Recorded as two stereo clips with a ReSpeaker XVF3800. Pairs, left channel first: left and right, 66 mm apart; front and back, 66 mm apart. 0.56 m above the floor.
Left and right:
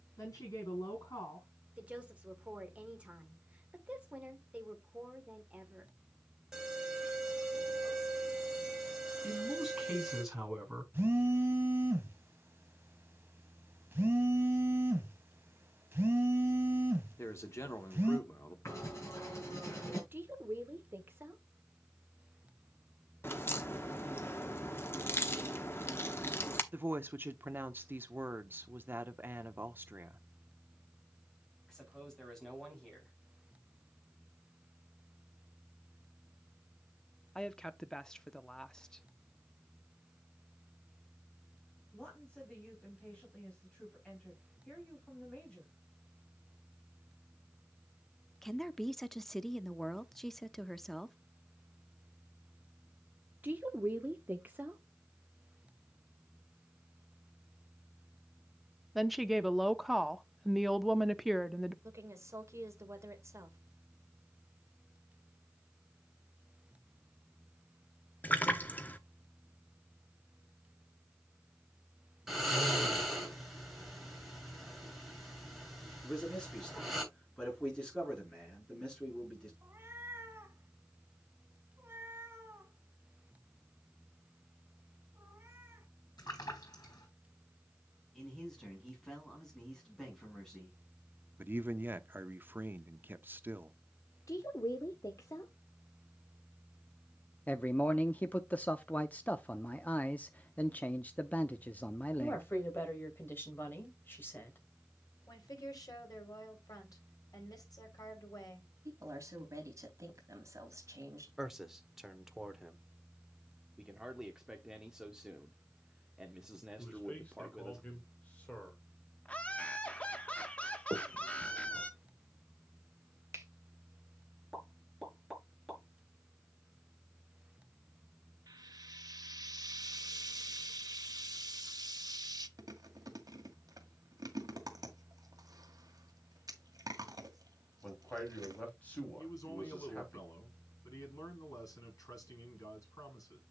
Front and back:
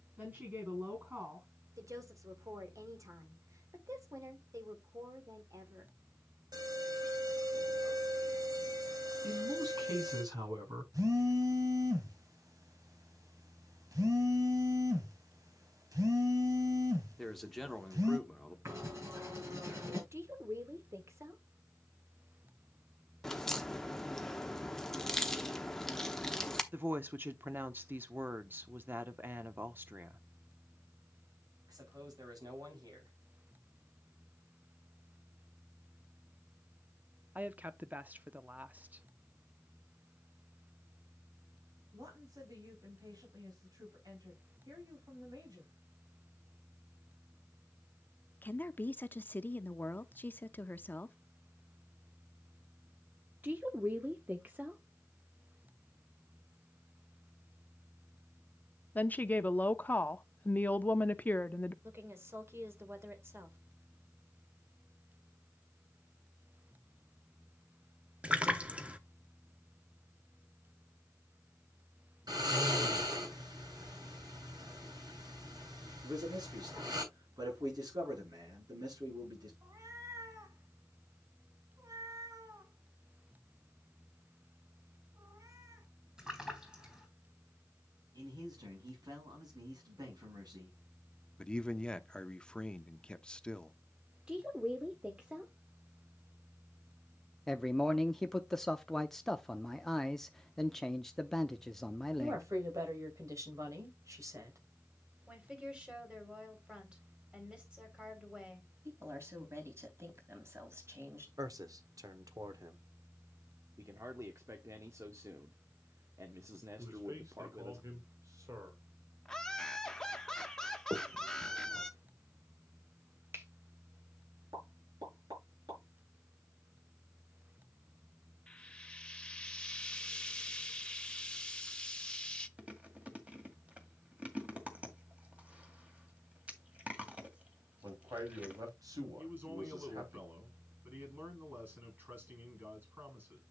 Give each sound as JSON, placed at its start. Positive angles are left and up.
{"t": 0.2, "sound": "a woman speaking", "azimuth_deg": 120, "distance_m": 4.5}
{"t": 1.8, "sound": "a woman speaking", "azimuth_deg": -155, "distance_m": 2.0}
{"t": 6.5, "sound": "an alarm", "azimuth_deg": -170, "distance_m": 3.0}
{"t": 9.2, "sound": "a man speaking", "azimuth_deg": -175, "distance_m": 6.0}
{"t": 10.9, "sound": "a phone buzzing", "azimuth_deg": -150, "distance_m": 2.0}
{"t": 17.2, "sound": "a man speaking", "azimuth_deg": 85, "distance_m": 1.4}
{"t": 18.6, "sound": "writing", "azimuth_deg": 135, "distance_m": 4.0}
{"t": 20.1, "sound": "a woman speaking", "azimuth_deg": -140, "distance_m": 1.6}
{"t": 23.2, "sound": "a crack", "azimuth_deg": 80, "distance_m": 0.9}
{"t": 26.7, "sound": "a woman speaking", "azimuth_deg": -135, "distance_m": 0.8}
{"t": 31.7, "sound": "a man speaking", "azimuth_deg": 170, "distance_m": 4.5}
{"t": 37.4, "sound": "a woman speaking", "azimuth_deg": 160, "distance_m": 0.6}
{"t": 41.9, "sound": "a woman speaking", "azimuth_deg": 165, "distance_m": 3.5}
{"t": 48.4, "sound": "a woman speaking", "azimuth_deg": 10, "distance_m": 0.6}
{"t": 53.4, "sound": "a woman speaking", "azimuth_deg": -135, "distance_m": 0.9}
{"t": 59.0, "sound": "a woman speaking", "azimuth_deg": -5, "distance_m": 0.7}
{"t": 61.8, "sound": "a woman speaking", "azimuth_deg": -130, "distance_m": 1.8}
{"t": 68.2, "sound": "a splash", "azimuth_deg": 125, "distance_m": 0.9}
{"t": 72.3, "sound": "snoring", "azimuth_deg": 180, "distance_m": 7.0}
{"t": 76.0, "sound": "a man speaking", "azimuth_deg": 170, "distance_m": 6.5}
{"t": 79.6, "sound": "a cat meowing", "azimuth_deg": -145, "distance_m": 1.7}
{"t": 86.2, "sound": "a splash", "azimuth_deg": 100, "distance_m": 3.5}
{"t": 88.1, "sound": "a man speaking", "azimuth_deg": 175, "distance_m": 6.5}
{"t": 91.4, "sound": "a man speaking", "azimuth_deg": -65, "distance_m": 0.7}
{"t": 94.3, "sound": "a woman speaking", "azimuth_deg": 110, "distance_m": 1.1}
{"t": 97.5, "sound": "a man speaking", "azimuth_deg": 75, "distance_m": 0.6}
{"t": 102.2, "sound": "a woman speaking", "azimuth_deg": 145, "distance_m": 3.0}
{"t": 105.3, "sound": "a woman speaking", "azimuth_deg": 105, "distance_m": 3.5}
{"t": 108.8, "sound": "a woman speaking", "azimuth_deg": -130, "distance_m": 3.0}
{"t": 111.4, "sound": "a man speaking", "azimuth_deg": -175, "distance_m": 1.3}
{"t": 113.8, "sound": "a man speaking", "azimuth_deg": -165, "distance_m": 1.0}
{"t": 116.8, "sound": "a man speaking", "azimuth_deg": 155, "distance_m": 2.0}
{"t": 119.2, "sound": "laughter", "azimuth_deg": 65, "distance_m": 1.0}
{"t": 120.9, "sound": "a finger snap", "azimuth_deg": -135, "distance_m": 1.8}
{"t": 124.5, "sound": "a pop", "azimuth_deg": 180, "distance_m": 6.0}
{"t": 128.5, "sound": "frying", "azimuth_deg": -75, "distance_m": 0.8}
{"t": 132.6, "sound": "chewing", "azimuth_deg": -110, "distance_m": 1.9}
{"t": 137.8, "sound": "a man speaking", "azimuth_deg": 155, "distance_m": 4.0}
{"t": 139.2, "sound": "a man speaking", "azimuth_deg": 120, "distance_m": 5.0}